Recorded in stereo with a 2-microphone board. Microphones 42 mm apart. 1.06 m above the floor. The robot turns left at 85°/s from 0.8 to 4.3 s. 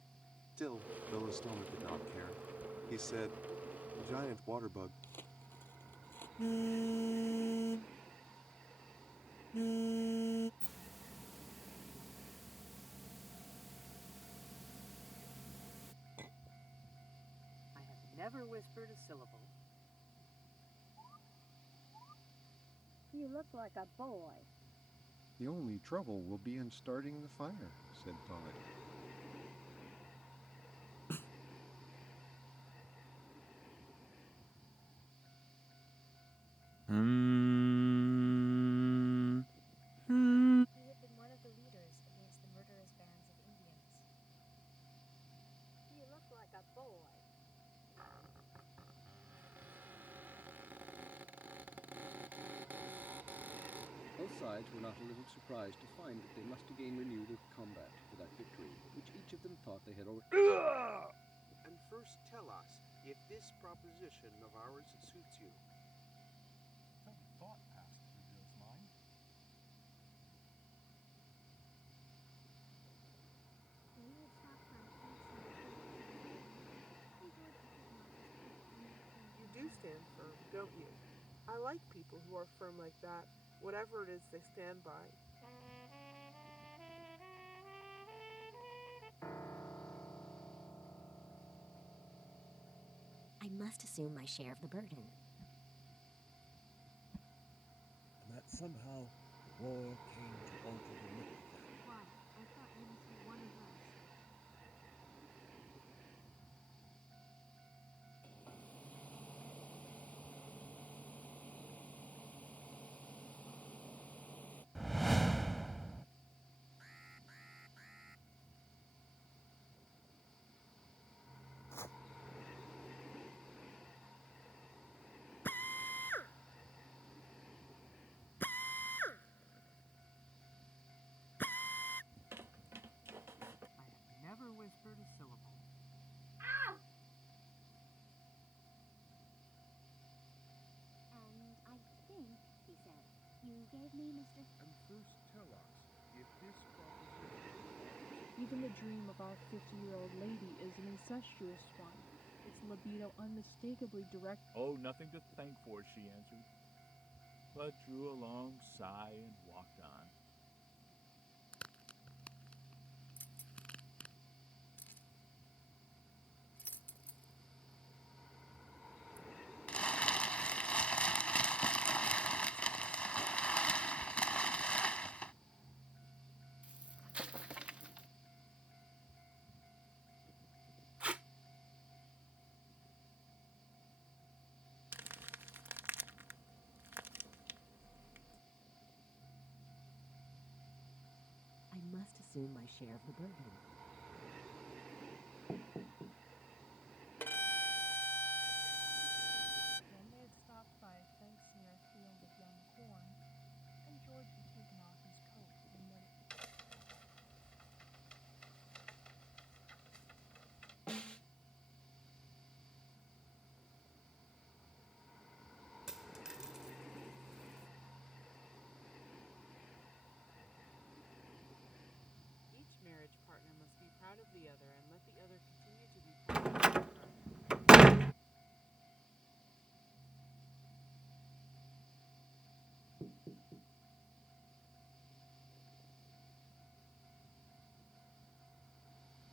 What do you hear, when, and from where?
0.6 s a man speaking: 155° right; by 4.9 s 90° right
5.0 s tearing paper: 55° left (ahead or behind)
6.4 s a phone buzzing: 80° left
10.6 s a hiss: 5° right (ahead or behind)
16.2 s a clink: 50° right (ahead or behind)
17.8 s a man speaking: 75° right (ahead or behind)
21.0 s a bird: 50° left (ahead or behind)
23.1 s a woman speaking: 85° right
25.4 s a man speaking: 10° left (ahead or behind)
31.1 s a snare drum: 65° left (ahead or behind)
36.9 s singing: 20° left (ahead or behind)
40.8 s a woman speaking: 75° left (ahead or behind)
45.9 s a woman speaking: 40° left (ahead or behind)
48.0 s a cupboard door: 50° right (ahead or behind)
54.2 s a man speaking: 15° left (ahead or behind)
60.3 s a scream: 35° right (ahead or behind)
61.6 s a man speaking: 20° right (ahead or behind)
67.0 s a man speaking: 35° right (ahead or behind)
74.0 s a woman speaking: 70° left (ahead or behind)
79.3 s a woman speaking: 70° right (ahead or behind)
85.4 s a trumpet: 10° right (ahead or behind)
89.2 s a piano: 80° left
93.4 s a woman speaking: 5° left (ahead or behind)
95.4 s a whoosh: 25° left (ahead or behind)
98.2 s a man speaking: 85° left
101.8 s a woman speaking: 20° right (ahead or behind)
108.2 s a hair dryer: 40° left (ahead or behind)
114.8 s a whoosh: 5° left (ahead or behind)
116.8 s an alarm: 5° right (ahead or behind)
121.7 s chopping: 80° left
125.5 s a drill: 50° left (ahead or behind)
132.1 s a squeak: 85° right
133.8 s a man speaking: 55° left (ahead or behind)
136.4 s a shout: 70° right (ahead or behind)
141.1 s a woman speaking: 15° right (ahead or behind)
144.6 s a man speaking: 45° left (ahead or behind)
148.4 s a woman speaking: 65° left (ahead or behind)
154.5 s a man speaking: 70° right (ahead or behind)
161.5 s a crack: 25° left (ahead or behind)
163.2 s keys jangling: 55° left (ahead or behind)
169.7 s crumpling: 30° left (ahead or behind)
176.6 s an explosion: 30° right (ahead or behind)
181.0 s tape being pulled: 30° right (ahead or behind)
184.9 s crumpling: 65° right (ahead or behind)
191.7 s a woman speaking: 60° left (ahead or behind)
195.5 s knocking: 25° left (ahead or behind)
197.2 s a violin: 60° left (ahead or behind)
199.9 s a woman speaking: 50° left (ahead or behind)
206.3 s a crack: 20° left (ahead or behind)
210.9 s a snare drum: 25° left (ahead or behind)
215.9 s a dropped coin: 15° right (ahead or behind)
222.5 s a woman speaking: 60° left (ahead or behind)
226.3 s a door slam: 20° right (ahead or behind)
233.0 s knocking: 40° right (ahead or behind)